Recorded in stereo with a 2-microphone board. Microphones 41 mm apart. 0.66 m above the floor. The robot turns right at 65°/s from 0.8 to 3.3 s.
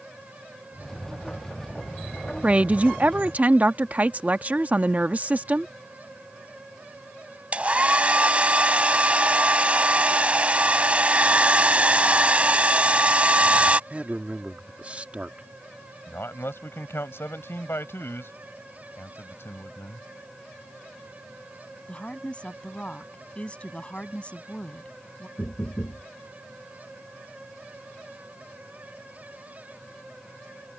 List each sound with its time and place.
2.4 s a woman speaking: 130° right; by 5.7 s 75° right
7.5 s a hair dryer: 30° right (ahead or behind)
13.9 s a man speaking: 30° right (ahead or behind)
16.1 s a man speaking: 70° left (ahead or behind)
21.9 s a woman speaking: 30° left (ahead or behind)
25.4 s knocking: 45° left (ahead or behind)